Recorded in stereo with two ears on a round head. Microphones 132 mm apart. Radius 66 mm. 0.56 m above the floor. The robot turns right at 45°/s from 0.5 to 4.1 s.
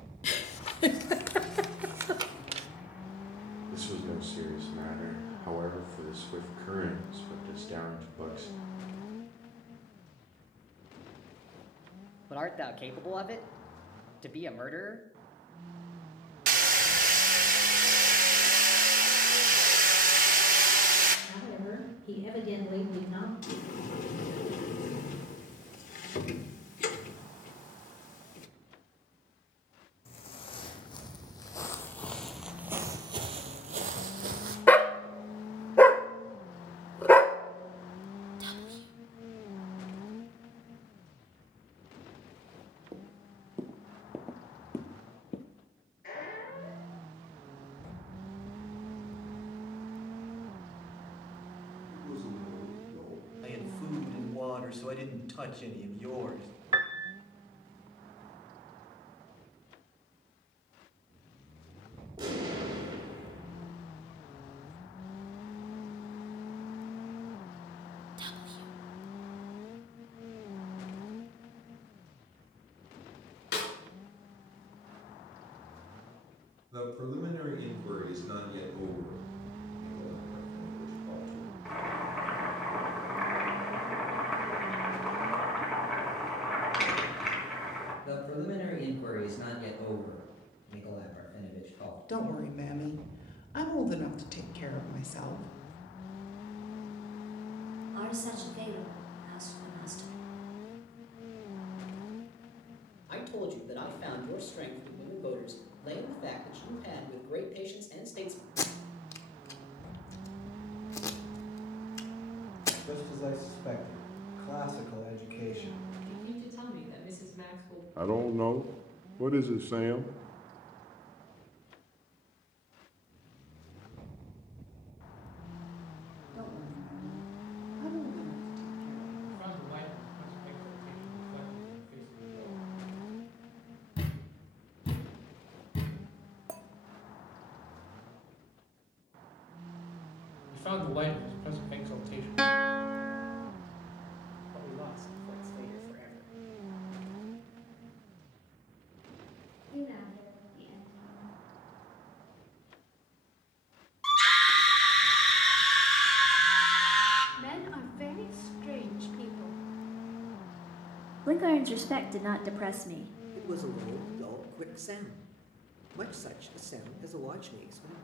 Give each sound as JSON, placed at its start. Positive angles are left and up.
{"t": 0.2, "sound": "a giggle", "side_deg": 50, "distance_m": 0.5}
{"t": 3.7, "sound": "a man speaking", "side_deg": -45, "distance_m": 1.2}
{"t": 12.3, "sound": "a man speaking", "side_deg": 10, "distance_m": 0.7}
{"t": 16.5, "sound": "hammering", "side_deg": -60, "distance_m": 0.6}
{"t": 21.3, "sound": "a woman speaking", "side_deg": 45, "distance_m": 1.6}
{"t": 23.4, "sound": "a sliding door", "side_deg": 55, "distance_m": 0.6}
{"t": 30.1, "sound": "footsteps", "side_deg": 40, "distance_m": 1.9}
{"t": 34.7, "sound": "a dog barking", "side_deg": 15, "distance_m": 0.6}
{"t": 38.4, "sound": "whispering", "side_deg": -30, "distance_m": 1.3}
{"t": 42.9, "sound": "footsteps", "side_deg": -30, "distance_m": 1.4}
{"t": 46.0, "sound": "a squeak", "side_deg": 65, "distance_m": 2.5}
{"t": 51.9, "sound": "a man speaking", "side_deg": -45, "distance_m": 2.5}
{"t": 53.4, "sound": "a man speaking", "side_deg": 5, "distance_m": 2.5}
{"t": 56.7, "sound": "a piano", "side_deg": -25, "distance_m": 0.5}
{"t": 62.2, "sound": "an explosion", "side_deg": -30, "distance_m": 3.0}
{"t": 68.2, "sound": "whispering", "side_deg": -30, "distance_m": 0.8}
{"t": 73.5, "sound": "a snare drum", "side_deg": 80, "distance_m": 4.5}
{"t": 76.7, "sound": "a man speaking", "side_deg": -30, "distance_m": 5.0}
{"t": 81.7, "sound": "boiling", "side_deg": 0, "distance_m": 3.5}
{"t": 88.0, "sound": "a man speaking", "side_deg": 70, "distance_m": 3.0}
{"t": 92.1, "sound": "a woman speaking", "side_deg": 60, "distance_m": 1.7}
{"t": 97.9, "sound": "a woman speaking", "side_deg": -60, "distance_m": 3.0}
{"t": 103.1, "sound": "a man speaking", "side_deg": 60, "distance_m": 3.0}
{"t": 108.6, "sound": "tape being pulled", "side_deg": 20, "distance_m": 0.8}
{"t": 112.9, "sound": "a man speaking", "side_deg": 20, "distance_m": 3.5}
{"t": 116.0, "sound": "a woman speaking", "side_deg": 20, "distance_m": 4.5}
{"t": 118.0, "sound": "a man speaking", "side_deg": -15, "distance_m": 0.6}
{"t": 126.3, "sound": "a woman speaking", "side_deg": -35, "distance_m": 1.4}
{"t": 129.3, "sound": "a man speaking", "side_deg": -65, "distance_m": 3.5}
{"t": 134.0, "sound": "a thud", "side_deg": 40, "distance_m": 1.4}
{"t": 136.5, "sound": "a clink", "side_deg": -20, "distance_m": 0.6}
{"t": 140.5, "sound": "a man speaking", "side_deg": 45, "distance_m": 2.0}
{"t": 142.4, "sound": "a guitar", "side_deg": -5, "distance_m": 0.5}
{"t": 144.5, "sound": "a man speaking", "side_deg": -20, "distance_m": 2.5}
{"t": 149.7, "sound": "a woman speaking", "side_deg": 45, "distance_m": 4.0}
{"t": 154.0, "sound": "a scream", "side_deg": 5, "distance_m": 1.3}
{"t": 157.4, "sound": "a woman speaking", "side_deg": 10, "distance_m": 1.6}
{"t": 161.3, "sound": "a woman speaking", "side_deg": -15, "distance_m": 0.6}
{"t": 163.3, "sound": "a man speaking", "side_deg": -45, "distance_m": 1.2}